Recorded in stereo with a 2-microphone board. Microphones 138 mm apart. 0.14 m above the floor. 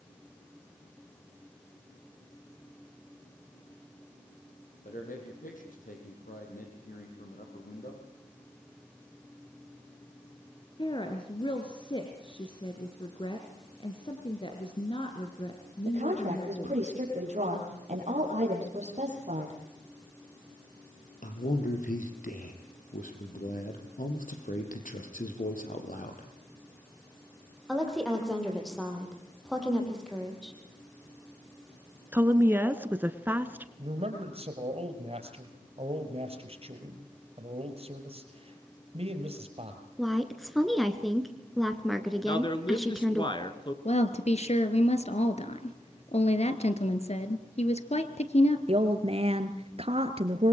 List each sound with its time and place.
4.8 s a man speaking: 75° left (ahead or behind), 5 m
10.8 s a woman speaking: 35° left (ahead or behind), 2 m
15.8 s a woman speaking: 55° right (ahead or behind), 5 m
21.2 s a man speaking: 75° left (ahead or behind), 4 m
27.7 s a woman speaking: 5° left (ahead or behind), 5.5 m
32.1 s a woman speaking: 15° right (ahead or behind), 1.4 m
33.8 s a man speaking: 45° right (ahead or behind), 4 m
40.0 s a woman speaking: centre (ahead or behind), 1.5 m
42.2 s a man speaking: 35° left (ahead or behind), 2 m
43.9 s a woman speaking: 50° left (ahead or behind), 2.0 m
48.7 s a woman speaking: 45° right (ahead or behind), 2 m